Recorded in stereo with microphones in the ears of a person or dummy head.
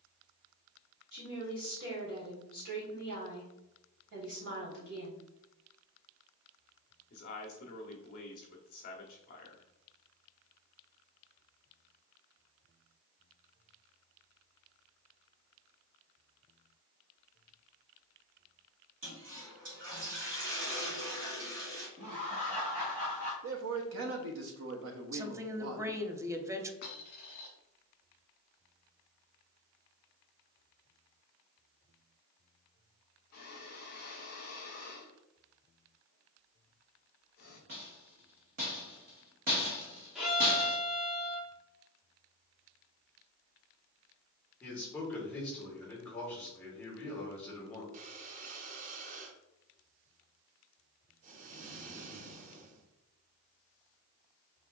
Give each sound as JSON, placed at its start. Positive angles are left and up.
{"t": 1.1, "sound": "a woman speaking", "side_deg": -55, "distance_m": 1.6}
{"t": 7.1, "sound": "a man speaking", "side_deg": 50, "distance_m": 1.1}
{"t": 19.0, "sound": "a toilet flushing", "side_deg": -70, "distance_m": 1.8}
{"t": 22.0, "sound": "laughter", "side_deg": -20, "distance_m": 0.9}
{"t": 23.4, "sound": "a man speaking", "side_deg": -70, "distance_m": 0.9}
{"t": 25.1, "sound": "a woman speaking", "side_deg": -15, "distance_m": 0.8}
{"t": 26.8, "sound": "a dropped coin", "side_deg": 50, "distance_m": 1.7}
{"t": 33.3, "sound": "breathing", "side_deg": 60, "distance_m": 1.9}
{"t": 37.7, "sound": "a rattle", "side_deg": -45, "distance_m": 0.8}
{"t": 40.1, "sound": "a violin", "side_deg": 0, "distance_m": 1.7}
{"t": 44.6, "sound": "a man speaking", "side_deg": 10, "distance_m": 2.0}
{"t": 47.9, "sound": "breathing", "side_deg": -40, "distance_m": 0.7}